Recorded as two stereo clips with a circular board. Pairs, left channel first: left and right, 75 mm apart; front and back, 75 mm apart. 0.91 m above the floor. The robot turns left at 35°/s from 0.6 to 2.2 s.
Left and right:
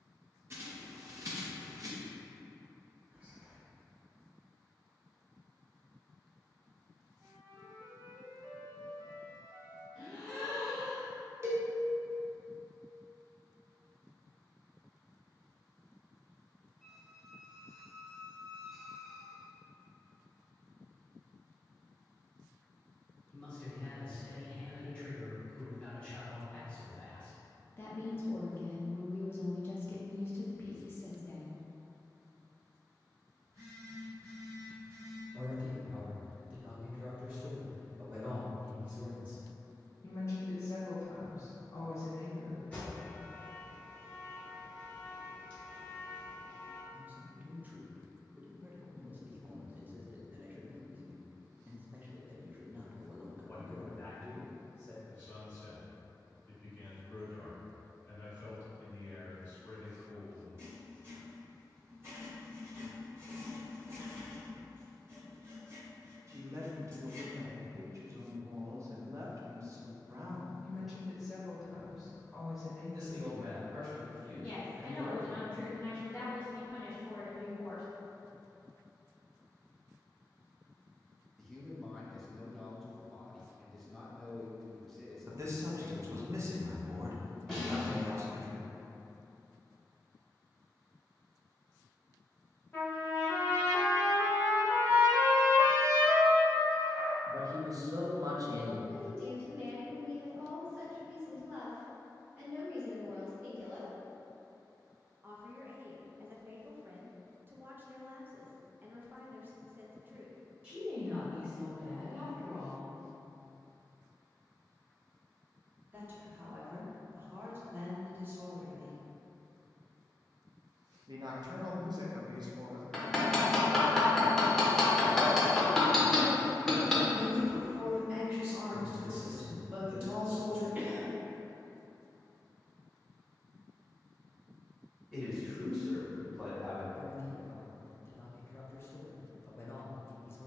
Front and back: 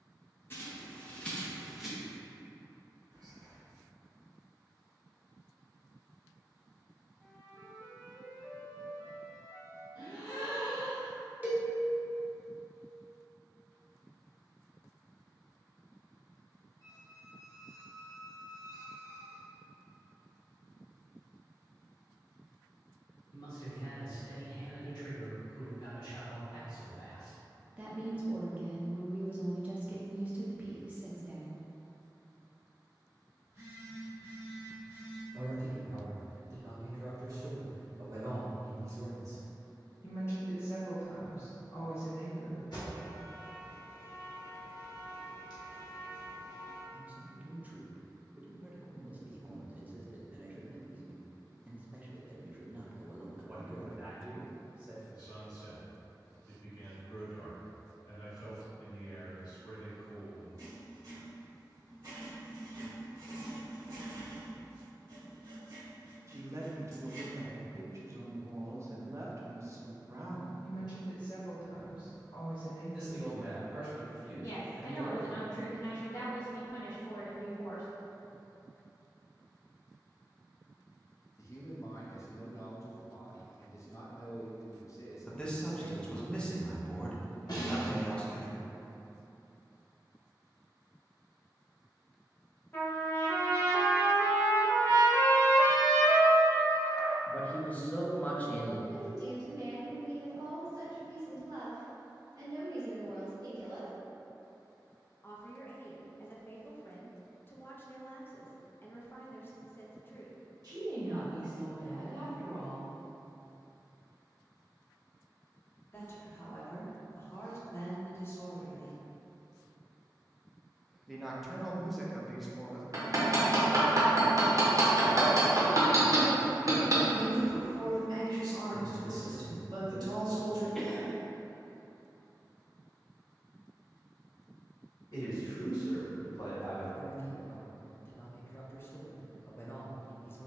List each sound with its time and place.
0.5 s a bird: 50° right, 0.8 m; by 1.9 s 95° right, 0.8 m
3.1 s whispering: 160° right, 1.1 m
7.2 s a flute: 110° right, 1.7 m
9.9 s a gasp: 15° left, 1.6 m
11.4 s a cowbell: 120° right, 0.9 m
16.8 s a squeak: 5° right, 0.8 m
23.3 s a man speaking: 15° left, 1.4 m
27.8 s a woman speaking: 125° left, 0.5 m
33.4 s a phone buzzing: 130° right, 1.9 m
35.3 s a man speaking: 155° right, 1.6 m
40.0 s a woman speaking: 45° left, 0.8 m
42.7 s an alarm: 20° left, 1.5 m
46.9 s a man speaking: 135° right, 0.6 m
53.4 s a man speaking: 130° left, 0.9 m
55.1 s a man speaking: 30° left, 1.8 m
60.6 s writing: 140° right, 1.5 m
66.3 s a woman speaking: 135° right, 0.8 m
70.6 s a woman speaking: straight ahead, 1.3 m
72.9 s a man speaking: 115° right, 1.9 m
74.4 s a woman speaking: 30° left, 0.9 m
81.4 s a man speaking: 5° left, 0.8 m
85.2 s a man speaking: 75° right, 0.7 m
87.5 s a snare drum: 5° left, 1.4 m
92.7 s a trumpet: 45° left, 1.0 m
97.3 s a man speaking: 70° right, 0.6 m
98.9 s a woman speaking: 145° right, 1.4 m
105.2 s a woman speaking: 45° right, 0.6 m
110.6 s a woman speaking: 160° right, 1.6 m
115.9 s a woman speaking: 40° right, 0.9 m
121.1 s a man speaking: 95° right, 0.7 m
122.9 s hammering: 175° left, 0.8 m
127.0 s a man speaking: 155° right, 1.8 m
130.8 s a cough: 80° right, 0.7 m
135.1 s a man speaking: 5° left, 1.5 m
136.9 s a man speaking: 50° left, 0.7 m